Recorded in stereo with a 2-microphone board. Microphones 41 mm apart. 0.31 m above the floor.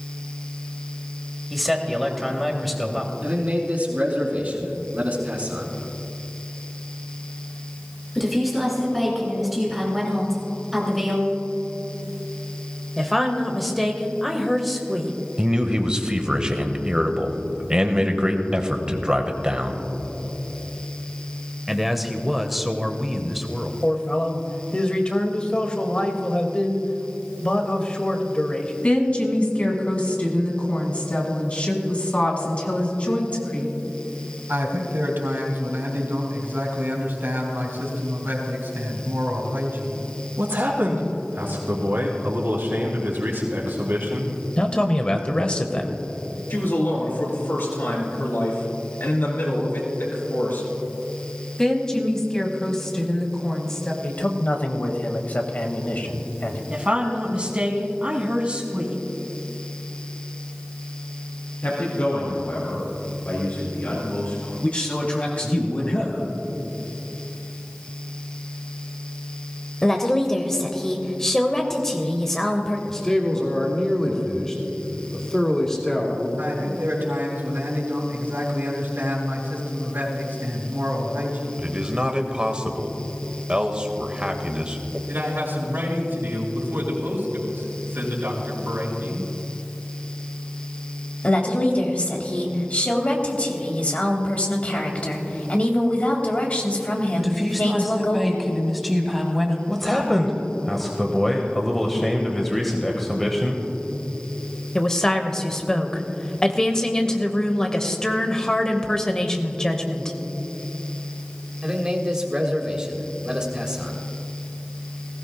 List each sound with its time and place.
1.5 s a man speaking: centre (ahead or behind), 1.6 m
3.2 s a man speaking: 40° right (ahead or behind), 3 m
8.2 s a woman speaking: centre (ahead or behind), 4 m
13.0 s a woman speaking: centre (ahead or behind), 1.0 m
15.4 s a man speaking: 20° right (ahead or behind), 1.1 m
21.7 s a man speaking: 5° right (ahead or behind), 0.9 m
23.8 s a man speaking: 25° left (ahead or behind), 1.3 m
28.8 s a woman speaking: 30° left (ahead or behind), 2.5 m
34.5 s a man speaking: 65° right (ahead or behind), 4 m
40.4 s a man speaking: 60° right (ahead or behind), 4 m
44.6 s a man speaking: 30° left (ahead or behind), 0.9 m
46.5 s a man speaking: 70° left (ahead or behind), 4 m
51.6 s a woman speaking: 15° left (ahead or behind), 1.9 m
54.0 s a man speaking: 40° left (ahead or behind), 1.3 m
56.7 s a woman speaking: 30° right (ahead or behind), 2 m
61.6 s a man speaking: 65° left (ahead or behind), 3.5 m
64.6 s a man speaking: 35° left (ahead or behind), 1.6 m
69.8 s a woman speaking: 10° left (ahead or behind), 0.9 m
72.9 s a man speaking: 15° left (ahead or behind), 3 m
76.4 s a man speaking: 60° right (ahead or behind), 4.5 m
81.6 s a man speaking: 25° right (ahead or behind), 1.1 m
85.1 s a man speaking: 65° right (ahead or behind), 4.5 m
91.2 s a woman speaking: 35° left (ahead or behind), 1.8 m
97.2 s a woman speaking: centre (ahead or behind), 1.8 m
99.7 s a man speaking: 5° left (ahead or behind), 1.0 m
104.8 s a woman speaking: 15° left (ahead or behind), 1.0 m
111.6 s a man speaking: 20° right (ahead or behind), 1.6 m